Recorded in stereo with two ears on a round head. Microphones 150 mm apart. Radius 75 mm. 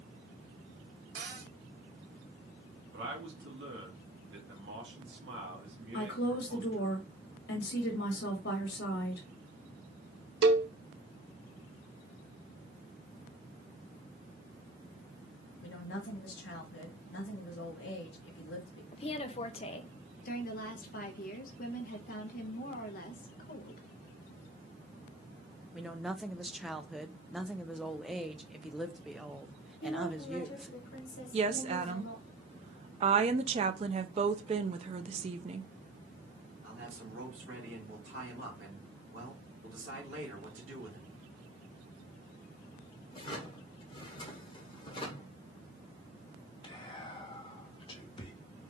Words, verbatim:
But I was to learn that the Martian smile is merely... I closed the door and seated myself by her side. We know nothing of his childhood, nothing of his old age, if he lived to be... Pianoforte. During the last five years, women had found him more or less cold. We know nothing of his childhood, nothing of his old age, if he lived to be old, and of his youth. Yes, Adam. I and the chaplain have both been with her this evening. I'll have some ropes ready and we'll tie him up and, well, we'll decide later what to do with him.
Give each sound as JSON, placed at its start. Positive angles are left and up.
{"t": 1.1, "sound": "a cupboard door", "side_deg": -55, "distance_m": 1.4}
{"t": 2.9, "sound": "a man speaking", "side_deg": -70, "distance_m": 1.7}
{"t": 5.9, "sound": "a woman speaking", "side_deg": 65, "distance_m": 1.3}
{"t": 10.4, "sound": "a cowbell", "side_deg": -65, "distance_m": 0.6}
{"t": 15.6, "sound": "a woman speaking", "side_deg": 65, "distance_m": 1.2}
{"t": 18.9, "sound": "a woman speaking", "side_deg": 35, "distance_m": 0.6}
{"t": 20.2, "sound": "a woman speaking", "side_deg": 50, "distance_m": 0.8}
{"t": 25.7, "sound": "a woman speaking", "side_deg": -5, "distance_m": 0.5}
{"t": 29.8, "sound": "a woman speaking", "side_deg": 75, "distance_m": 1.4}
{"t": 31.3, "sound": "a woman speaking", "side_deg": -35, "distance_m": 0.5}
{"t": 36.6, "sound": "a man speaking", "side_deg": -80, "distance_m": 2.5}
{"t": 43.1, "sound": "a drawer", "side_deg": 30, "distance_m": 1.1}
{"t": 46.6, "sound": "whispering", "side_deg": 25, "distance_m": 1.0}